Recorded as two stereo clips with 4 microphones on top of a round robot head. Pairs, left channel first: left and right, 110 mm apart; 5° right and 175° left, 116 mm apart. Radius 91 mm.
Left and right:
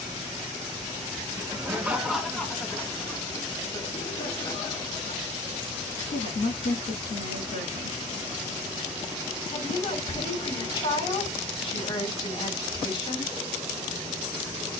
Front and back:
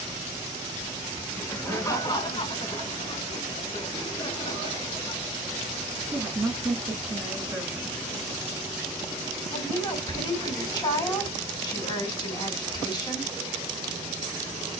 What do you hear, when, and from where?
1.3 s laughter: 70° right, 1.0 m; by 5.2 s 40° left, 2.5 m
6.1 s a woman speaking: 95° left, 2.5 m
9.5 s a woman speaking: 45° left, 3 m